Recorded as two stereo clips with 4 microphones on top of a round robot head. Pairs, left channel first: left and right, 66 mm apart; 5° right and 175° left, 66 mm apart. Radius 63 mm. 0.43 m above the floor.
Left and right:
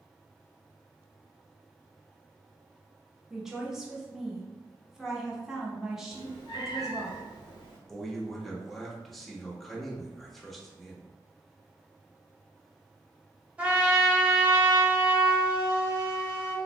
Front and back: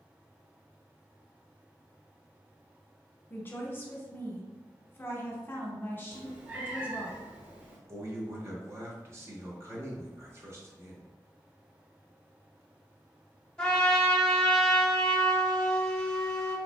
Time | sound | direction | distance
3.3 | a woman speaking | 10° right | 0.9 m
6.1 | a cat meowing | 105° left | 0.7 m
7.9 | a man speaking | 175° left | 1.1 m
13.6 | a trumpet | 60° right | 1.0 m